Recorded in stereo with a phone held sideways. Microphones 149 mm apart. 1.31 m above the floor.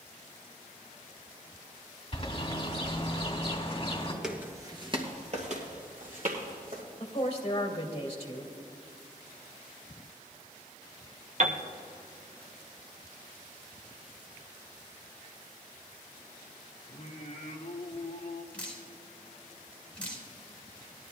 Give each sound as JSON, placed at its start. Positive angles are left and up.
{"t": 2.1, "sound": "a bird", "side_deg": 40, "distance_m": 1.8}
{"t": 4.2, "sound": "footsteps", "side_deg": -5, "distance_m": 1.3}
{"t": 7.0, "sound": "a woman speaking", "side_deg": 40, "distance_m": 1.6}
{"t": 11.4, "sound": "a piano", "side_deg": -50, "distance_m": 0.7}
{"t": 16.9, "sound": "singing", "side_deg": 65, "distance_m": 1.1}
{"t": 18.5, "sound": "dripping", "side_deg": 10, "distance_m": 2.5}